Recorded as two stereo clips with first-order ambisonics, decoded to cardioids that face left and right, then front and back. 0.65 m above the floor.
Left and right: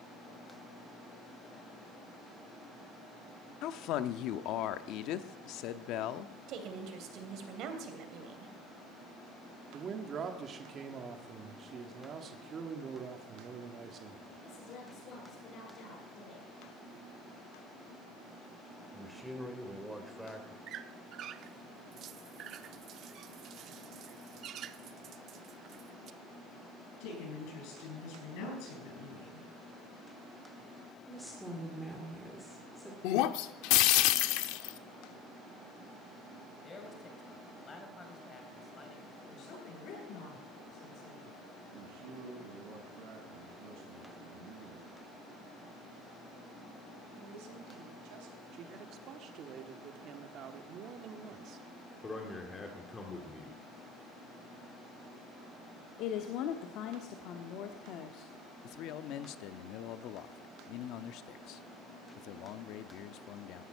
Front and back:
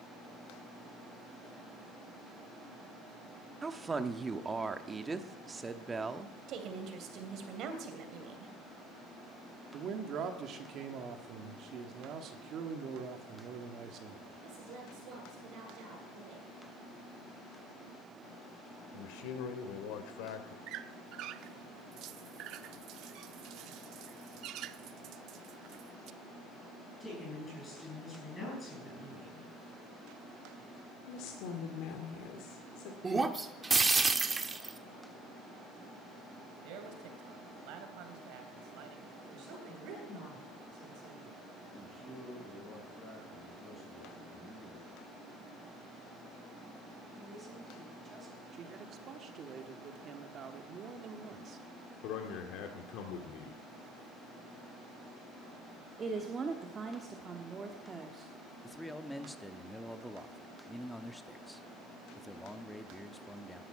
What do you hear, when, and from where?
3.6 s a woman speaking: 105° left, 0.9 m
6.5 s a woman speaking: 130° right, 2.5 m
9.7 s a man speaking: 140° right, 1.5 m
14.4 s a woman speaking: 140° left, 9.5 m
18.9 s a man speaking: 5° right, 2 m
20.7 s a squeak: 140° right, 0.7 m
27.0 s a woman speaking: 75° left, 10 m
31.1 s a woman speaking: straight ahead, 2 m
33.0 s breaking glass: 105° left, 0.8 m
36.6 s a man speaking: 160° left, 3.5 m
39.3 s a woman speaking: 140° left, 10 m
41.7 s a man speaking: 90° right, 8 m
47.1 s a woman speaking: 105° right, 4 m
48.5 s a woman speaking: 130° right, 1.5 m
52.0 s a man speaking: 15° left, 1.5 m
56.0 s a woman speaking: 115° left, 1.1 m
58.6 s a man speaking: 85° left, 0.8 m